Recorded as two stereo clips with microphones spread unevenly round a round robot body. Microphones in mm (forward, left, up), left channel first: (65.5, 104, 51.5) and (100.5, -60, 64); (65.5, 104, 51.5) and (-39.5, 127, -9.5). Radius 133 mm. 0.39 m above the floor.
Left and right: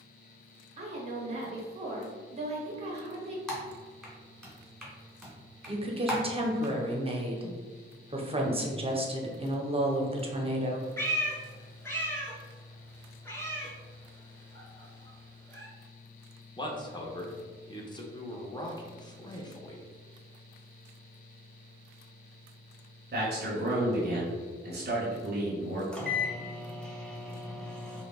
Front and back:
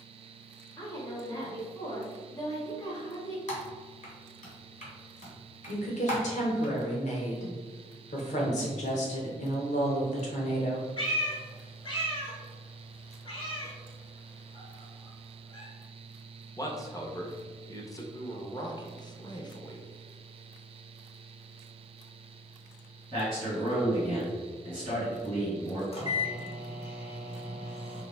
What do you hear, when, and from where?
0.8 s a woman speaking: 105° right, 1.0 m
3.5 s typing on a keyboard: 20° left, 1.9 m
5.7 s a woman speaking: 40° right, 0.9 m
11.0 s a cat meowing: 25° left, 1.3 m
16.6 s a man speaking: 75° left, 0.9 m
18.1 s a man speaking: 60° left, 0.9 m
23.1 s a man speaking: 110° right, 1.5 m
25.9 s a microwave: 30° left, 1.0 m